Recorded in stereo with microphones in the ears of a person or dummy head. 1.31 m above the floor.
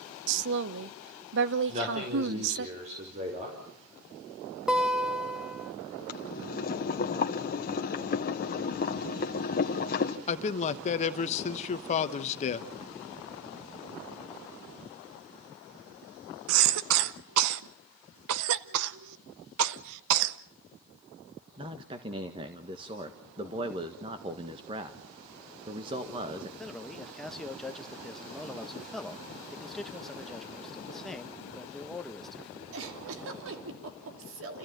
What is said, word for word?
Slowly, Beverly Calhoun said... Nothing is easier, says Baydock. I've been like that ever since your father's death. Not expecting anything of this sort, the boy was not holding his breath. The result was... Literally, if Cassio judges the case and Mona loves her fellow, the constituents of the judgment are still the same, but the order is different. I know, silly.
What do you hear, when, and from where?
0.3 s a woman speaking: 60° right (ahead or behind), 1.0 m
1.7 s a man speaking: 35° right (ahead or behind), 4.5 m
4.7 s a guitar: centre (ahead or behind), 0.8 m
6.1 s boiling: 40° left (ahead or behind), 1.4 m
10.3 s a man speaking: 45° left (ahead or behind), 1.0 m
16.5 s a cough: 85° right, 0.7 m
21.6 s a man speaking: 25° right (ahead or behind), 1.5 m
26.6 s a man speaking: 10° left (ahead or behind), 1.2 m
32.7 s a giggle: 75° right (ahead or behind), 3 m